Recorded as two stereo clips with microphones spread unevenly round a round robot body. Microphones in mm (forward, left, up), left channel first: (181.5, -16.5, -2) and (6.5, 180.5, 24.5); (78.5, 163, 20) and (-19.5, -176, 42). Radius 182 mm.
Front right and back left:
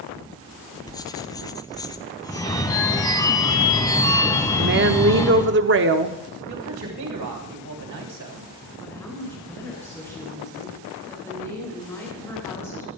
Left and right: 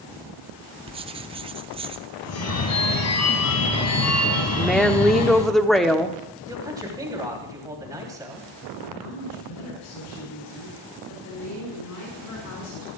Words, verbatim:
Man leaned over the rail. You'll cut your finger off if you hold the knife so. How much better associating this book with the name and life of her husband?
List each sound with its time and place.
0.9 s writing: 50° right, 0.8 m
2.2 s a phone ringing: 30° left, 3 m
4.6 s a woman speaking: 160° left, 1.1 m
6.5 s a man speaking: 175° left, 4 m
8.8 s a woman speaking: 30° left, 7.5 m